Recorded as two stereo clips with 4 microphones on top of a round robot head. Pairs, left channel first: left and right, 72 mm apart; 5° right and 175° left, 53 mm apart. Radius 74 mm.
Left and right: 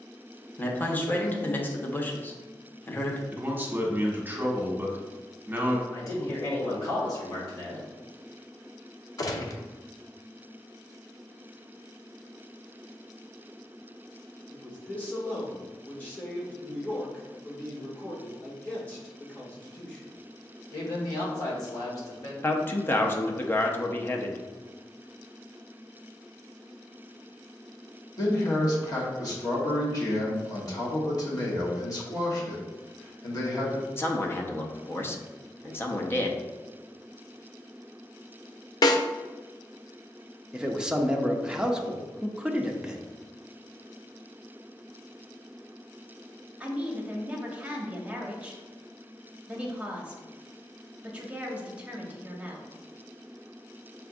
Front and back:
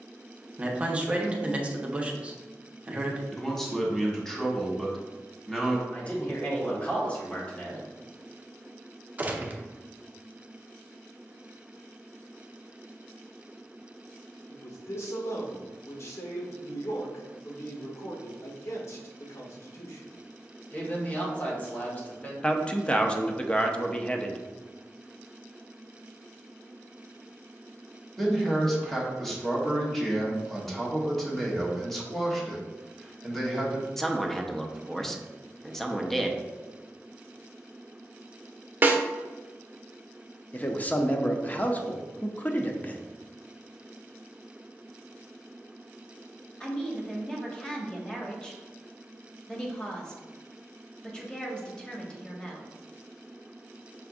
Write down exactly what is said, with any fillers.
and I plunged right into the midst of the bushes. I heard a... It once led me into trouble, but now it... I didn't hear anyone call us, remarked Ned. It was this alone which saved New York from being recorded against the Constitution. Gave them the outside slabs to fend... About two thousand of the guards were beheaded. Then Harris packed the strawberry jam on top of a tomato and squashed it, and they had to... Someone had to look, of course, and someone did. If it was some member of the household, who could it have been? I mean that there never can be a marriage. Then he paused, but Tregear was determined to hear him out.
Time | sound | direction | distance
0.6 | a man speaking | 130° left | 1.0 m
3.3 | a man speaking | 80° right | 1.2 m
5.9 | a man speaking | 60° left | 2 m
9.2 | a gunshot | 120° left | 0.8 m
14.5 | a man speaking | 20° left | 1.6 m
20.7 | a man speaking | 55° left | 1.7 m
22.4 | a man speaking | 55° left | 0.7 m
28.2 | a man speaking | 85° left | 1.7 m
34.0 | a man speaking | 75° left | 0.7 m
38.8 | a snare drum | 125° left | 0.6 m
40.5 | a man speaking | 20° right | 0.6 m
46.6 | a woman speaking | 50° right | 1.2 m